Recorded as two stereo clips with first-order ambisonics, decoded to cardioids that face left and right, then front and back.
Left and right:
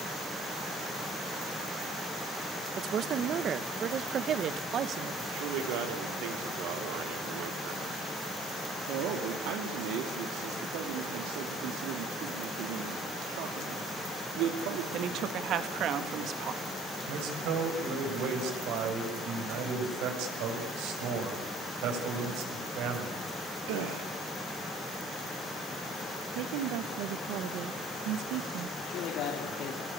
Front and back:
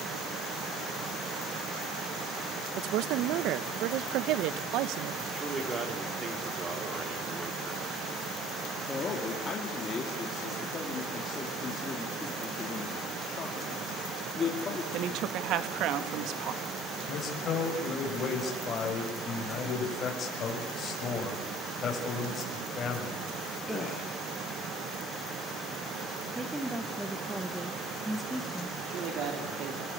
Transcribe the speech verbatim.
It's worse than murder. Murder is prohibited twice in it. Truly God and the things of God are in the nature. Oh, I was amazed. It's probably considered the truth unto him is. Then he took a half crown from his pocket. Mexico laid waste by the united effects of storm, pestilence, and famine. Taken back by the prodigal and speaking. Truly God and faith.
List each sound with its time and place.
2.8 s a woman speaking: 145° right, 0.8 m
5.2 s a man speaking: 110° right, 3.5 m
8.9 s a man speaking: 70° right, 2.5 m
14.9 s a woman speaking: 140° right, 1.4 m
17.1 s a man speaking: 65° right, 6 m
23.7 s a gasp: 90° right, 4.5 m
26.3 s a woman speaking: 95° right, 1.2 m
28.8 s a man speaking: 135° left, 3 m